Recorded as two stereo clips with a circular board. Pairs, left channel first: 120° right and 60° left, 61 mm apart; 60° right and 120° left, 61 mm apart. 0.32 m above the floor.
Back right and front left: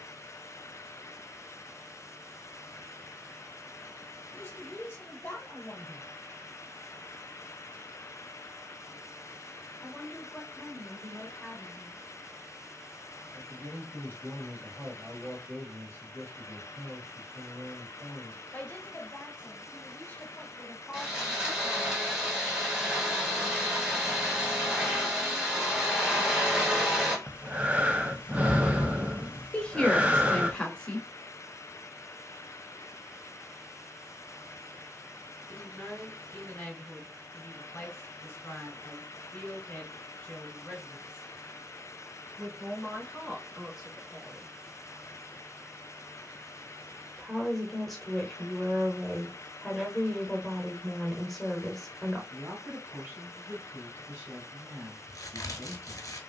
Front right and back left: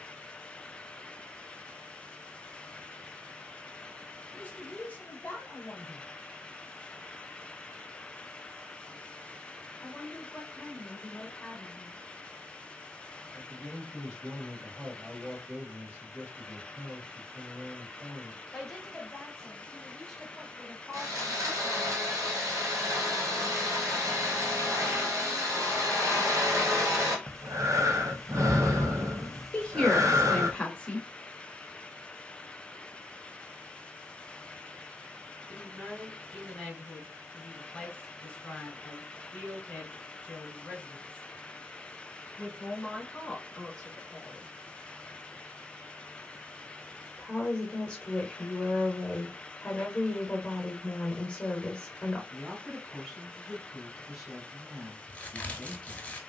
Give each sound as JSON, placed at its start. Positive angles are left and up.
{"t": 4.3, "sound": "a woman speaking", "azimuth_deg": -110, "distance_m": 1.2}
{"t": 9.8, "sound": "a woman speaking", "azimuth_deg": -50, "distance_m": 1.2}
{"t": 13.3, "sound": "a man speaking", "azimuth_deg": 90, "distance_m": 1.2}
{"t": 18.5, "sound": "a woman speaking", "azimuth_deg": -140, "distance_m": 1.1}
{"t": 20.9, "sound": "sawing", "azimuth_deg": 135, "distance_m": 1.3}
{"t": 27.3, "sound": "breathing", "azimuth_deg": 125, "distance_m": 0.5}
{"t": 29.5, "sound": "a woman speaking", "azimuth_deg": -85, "distance_m": 0.8}
{"t": 35.5, "sound": "a woman speaking", "azimuth_deg": -110, "distance_m": 1.3}
{"t": 42.4, "sound": "a man speaking", "azimuth_deg": -5, "distance_m": 1.3}
{"t": 47.2, "sound": "a woman speaking", "azimuth_deg": -30, "distance_m": 0.9}
{"t": 52.3, "sound": "a woman speaking", "azimuth_deg": 20, "distance_m": 1.7}
{"t": 55.1, "sound": "a crack", "azimuth_deg": -125, "distance_m": 0.8}